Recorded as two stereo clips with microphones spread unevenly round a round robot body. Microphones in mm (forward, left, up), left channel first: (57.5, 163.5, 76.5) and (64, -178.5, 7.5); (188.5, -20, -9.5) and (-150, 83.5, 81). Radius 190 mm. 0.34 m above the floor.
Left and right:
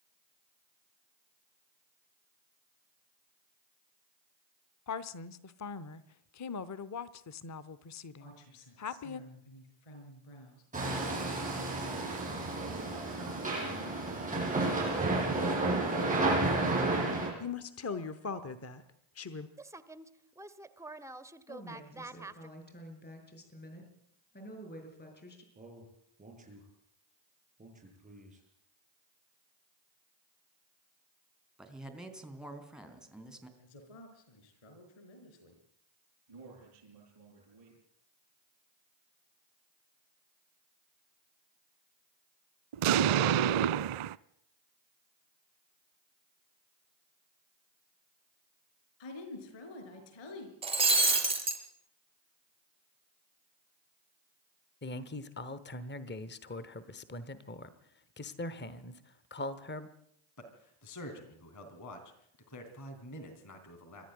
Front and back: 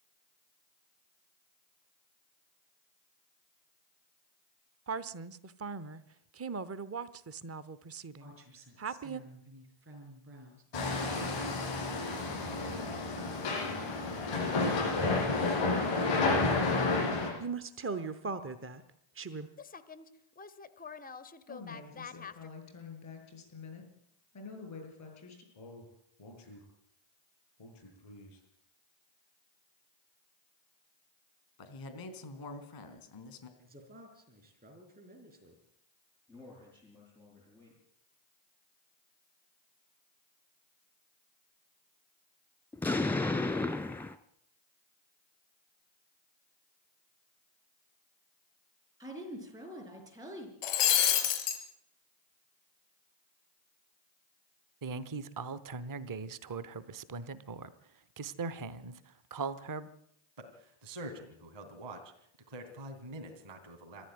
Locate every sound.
4.9 s a woman speaking: 115° left, 1.0 m
8.2 s a woman speaking: 105° left, 7.5 m
10.7 s hammering: 20° right, 9.5 m
17.4 s a woman speaking: 115° left, 1.1 m
19.6 s a woman speaking: 30° right, 1.3 m
21.5 s a woman speaking: 25° left, 6.5 m
25.6 s a man speaking: 20° right, 7.5 m
31.6 s a man speaking: 5° right, 3.5 m
33.6 s a man speaking: 95° left, 5 m
36.3 s a man speaking: 100° right, 9 m
42.7 s an explosion: 105° right, 0.5 m
49.0 s a woman speaking: 80° left, 6 m
50.6 s breaking glass: 15° right, 3.5 m
54.8 s a man speaking: 150° left, 1.3 m
60.4 s a man speaking: 140° left, 3.5 m